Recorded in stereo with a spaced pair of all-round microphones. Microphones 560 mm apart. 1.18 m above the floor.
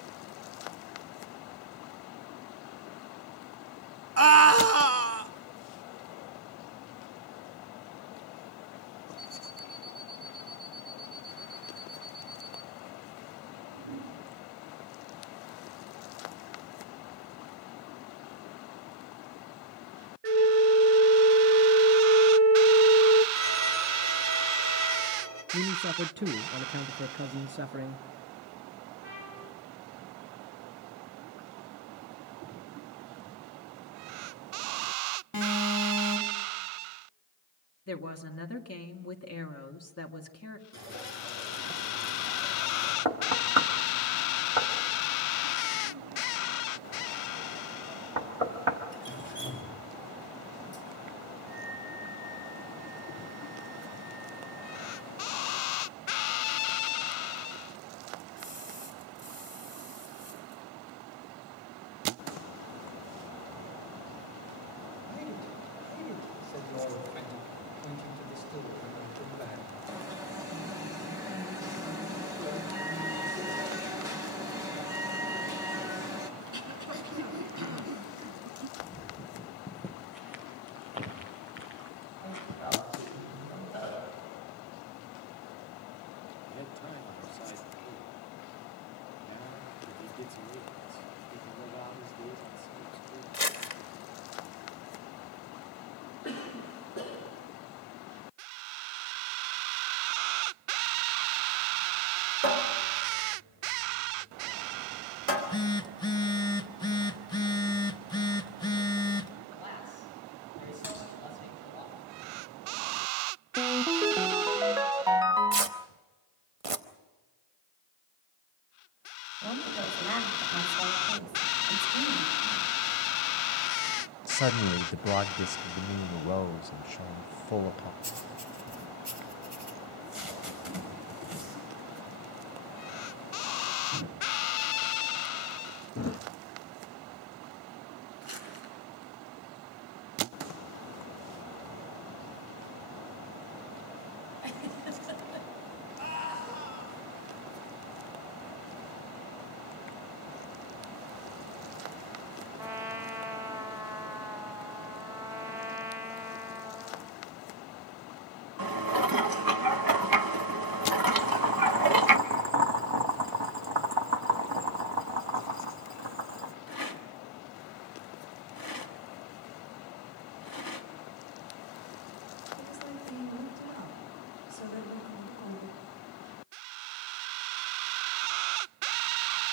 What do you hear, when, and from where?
4.2 s a scream: 25° right (ahead or behind), 0.7 m
9.2 s an alarm clock: 70° right (ahead or behind), 3 m
13.4 s a whoosh: 70° right (ahead or behind), 3.5 m
20.2 s a flute: 75° right (ahead or behind), 0.6 m
23.4 s a violin: 35° right (ahead or behind), 4 m
25.5 s a man speaking: 20° right (ahead or behind), 0.7 m
29.0 s a trumpet: 50° right (ahead or behind), 10 m
35.3 s an alarm: 30° left (ahead or behind), 2 m
37.9 s a woman speaking: 25° left (ahead or behind), 2 m
40.7 s dripping: 30° right (ahead or behind), 7 m
43.0 s knocking: 60° right (ahead or behind), 2.0 m
48.9 s dripping: 20° left (ahead or behind), 3 m
51.5 s a flute: centre (ahead or behind), 9.5 m
58.4 s a splash: 15° right (ahead or behind), 4 m
65.1 s a man speaking: 20° left (ahead or behind), 5.5 m
69.9 s an alarm: 5° right (ahead or behind), 1.8 m
76.4 s throat clearing: 35° right (ahead or behind), 3 m
78.8 s footsteps: 15° left (ahead or behind), 5 m; by 83.2 s 45° right (ahead or behind), 4 m
82.2 s a man speaking: 55° right (ahead or behind), 8 m
86.5 s a man speaking: 10° left (ahead or behind), 2 m
93.3 s crumpling: 80° left, 1.6 m
96.2 s a cough: 25° left (ahead or behind), 1.5 m
102.4 s a cupboard door: 75° right (ahead or behind), 3.5 m
105.2 s a phone buzzing: 10° left (ahead or behind), 0.9 m
109.5 s a man speaking: 60° right (ahead or behind), 10 m
110.8 s a clap: 5° right (ahead or behind), 8 m
113.6 s a ringtone: 5° right (ahead or behind), 0.6 m
115.5 s tearing paper: 70° right (ahead or behind), 1.0 m
119.4 s a woman speaking: 80° right, 5 m
124.3 s a man speaking: 65° left (ahead or behind), 0.6 m
128.0 s writing: 45° right (ahead or behind), 2.5 m
129.8 s tape being pulled: 65° right (ahead or behind), 6 m
133.9 s a thud: 30° right (ahead or behind), 3 m
135.9 s a thud: 30° left (ahead or behind), 0.6 m
138.2 s crumpling: 60° right (ahead or behind), 5.5 m
144.4 s a giggle: 45° right (ahead or behind), 3.5 m
146.0 s a scream: 85° right, 6.5 m
152.6 s a trumpet: 5° right (ahead or behind), 0.9 m
158.6 s dishes clattering: 40° right (ahead or behind), 0.8 m
161.2 s boiling: 50° right (ahead or behind), 1.8 m
166.7 s a rattle: 35° left (ahead or behind), 1.6 m
172.6 s a woman speaking: 65° right (ahead or behind), 4 m